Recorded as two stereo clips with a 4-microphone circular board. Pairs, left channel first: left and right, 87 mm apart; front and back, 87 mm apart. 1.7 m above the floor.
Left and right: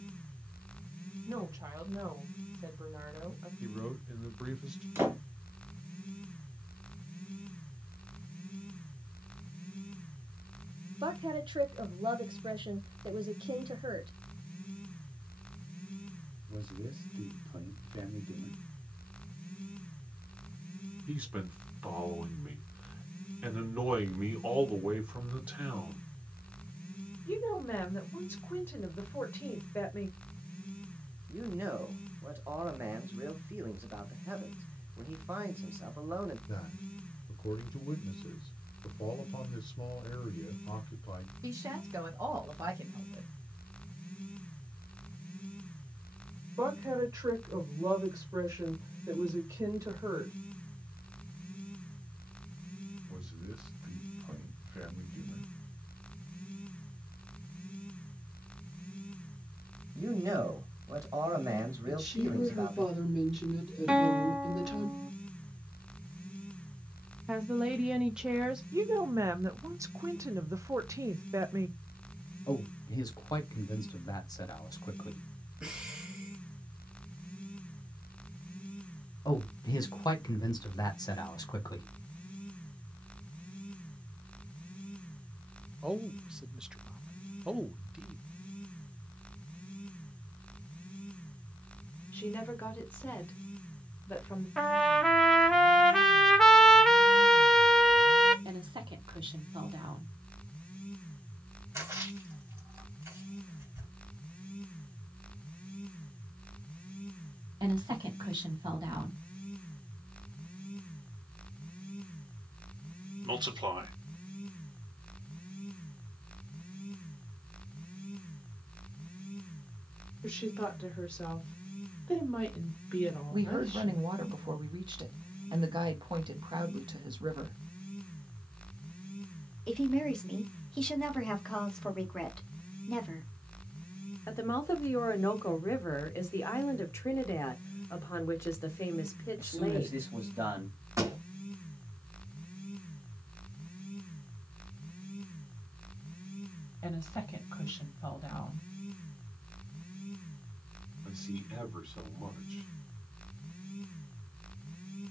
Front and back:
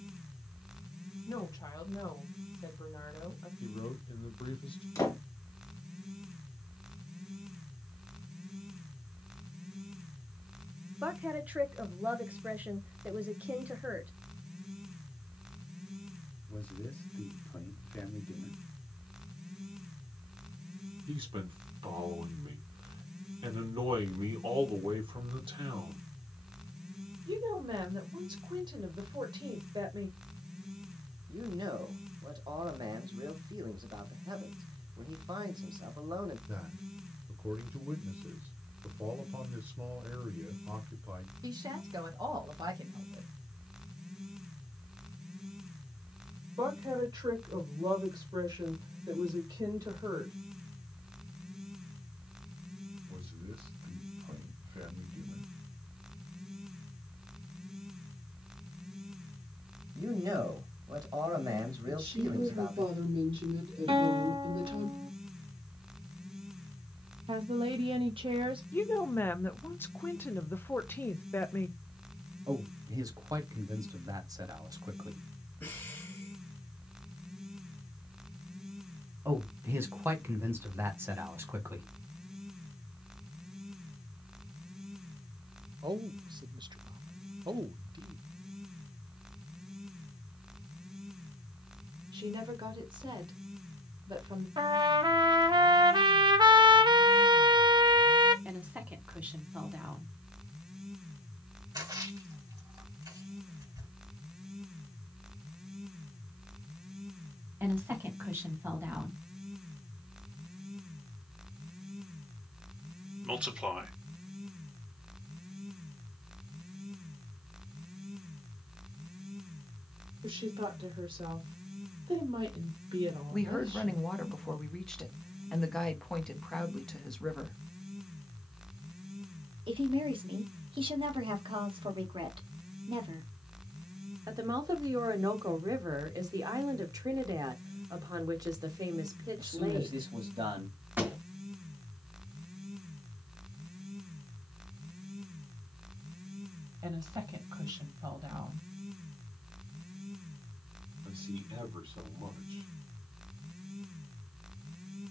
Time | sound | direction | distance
1.3 | a woman speaking | 40° right | 1.3 m
3.6 | a man speaking | 10° right | 0.9 m
5.0 | a door slam | 40° right | 1.4 m
11.0 | a woman speaking | 110° right | 0.9 m
16.5 | a man speaking | 70° right | 1.3 m
21.1 | a man speaking | 165° right | 1.7 m
27.3 | a woman speaking | 155° left | 1.4 m
31.3 | a man speaking | 155° right | 1.2 m
36.5 | a man speaking | 115° left | 0.9 m
41.4 | a woman speaking | 145° right | 1.5 m
46.6 | a woman speaking | 145° right | 2 m
53.1 | a man speaking | 170° right | 1.8 m
60.0 | a man speaking | 140° right | 2 m
61.9 | a woman speaking | straight behind | 1.6 m
63.9 | a guitar | 175° right | 0.7 m
67.3 | a woman speaking | 170° right | 0.5 m
68.7 | a woman speaking | 55° right | 0.6 m
72.5 | a man speaking | 135° left | 1.1 m
75.6 | breathing | 25° right | 1.1 m
79.2 | a man speaking | 120° left | 1.2 m
85.8 | a man speaking | 170° right | 0.5 m
92.1 | a woman speaking | 155° left | 1.5 m
94.6 | a trumpet | 175° left | 0.7 m
98.5 | a woman speaking | 110° right | 1.3 m
101.7 | a splash | 145° right | 2.5 m
107.6 | a woman speaking | 120° right | 1.8 m
113.2 | a man speaking | 105° right | 1.2 m
120.2 | a woman speaking | 165° left | 1.7 m
123.3 | a woman speaking | 85° right | 1.1 m
129.7 | a woman speaking | 170° left | 1.3 m
134.3 | a woman speaking | 145° left | 1.0 m
139.4 | a man speaking | 155° right | 2 m
141.0 | a pop | 125° right | 1.0 m
146.8 | a woman speaking | 145° left | 1.4 m
151.1 | a man speaking | 170° right | 1.7 m